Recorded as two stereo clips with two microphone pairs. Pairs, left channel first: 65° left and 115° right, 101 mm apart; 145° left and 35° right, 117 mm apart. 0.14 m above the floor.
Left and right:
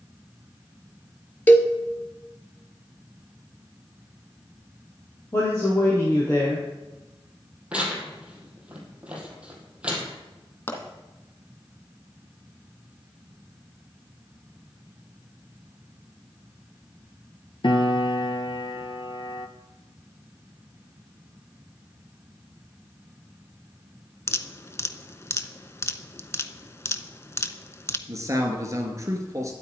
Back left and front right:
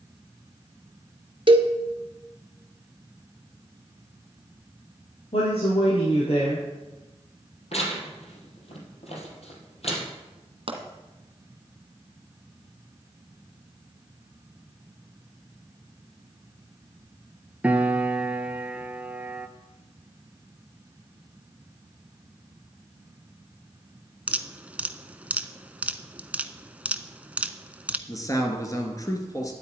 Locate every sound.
1.5 s a cowbell: 10° right, 1.2 m
5.3 s a man speaking: 120° left, 3.5 m
7.7 s tearing paper: 165° left, 3 m
10.7 s a pop: straight ahead, 2 m
17.6 s a piano: 45° left, 1.0 m
24.3 s dripping: 30° left, 0.7 m
28.1 s a man speaking: 165° right, 2.0 m